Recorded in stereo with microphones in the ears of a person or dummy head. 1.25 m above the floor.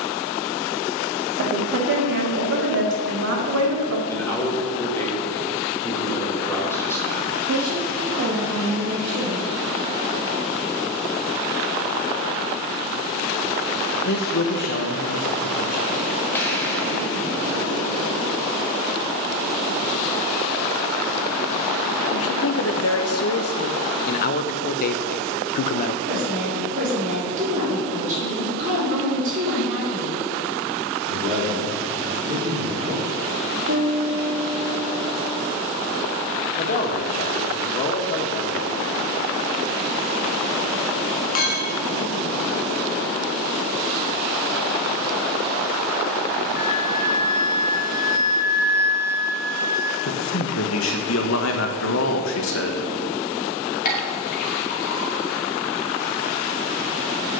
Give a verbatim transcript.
I will put their hand over their lips and mop away the coke. And I will put their baby into the process. Patient people are going to make sure. This will show me. You should think of it very seriously. An hour before daybreak, Cucumber. Listen, listen, do not make me cheat. I am only too unhappy. To think that he should be alive after all, she said.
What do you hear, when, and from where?
1.4 s a woman speaking: 50° right (ahead or behind), 2 m; by 4.0 s 80° right, 3 m
4.1 s a man speaking: 10° left (ahead or behind), 2.5 m
7.5 s a woman speaking: 60° right (ahead or behind), 2 m
14.1 s a man speaking: 65° left (ahead or behind), 1.1 m
16.4 s an explosion: 10° left (ahead or behind), 1.7 m
22.1 s a woman speaking: 70° left (ahead or behind), 1.0 m
24.1 s a man speaking: 55° left (ahead or behind), 0.7 m
26.1 s a woman speaking: 45° right (ahead or behind), 4.5 m
31.1 s a man speaking: 30° right (ahead or behind), 3.5 m
33.7 s a piano: 60° right (ahead or behind), 0.9 m
36.6 s a man speaking: 45° left (ahead or behind), 1.6 m
41.4 s a clink: 50° left (ahead or behind), 0.9 m
46.6 s a flute: 20° right (ahead or behind), 1.3 m
50.0 s a man speaking: 70° left (ahead or behind), 1.3 m
53.9 s a clink: 45° left (ahead or behind), 2 m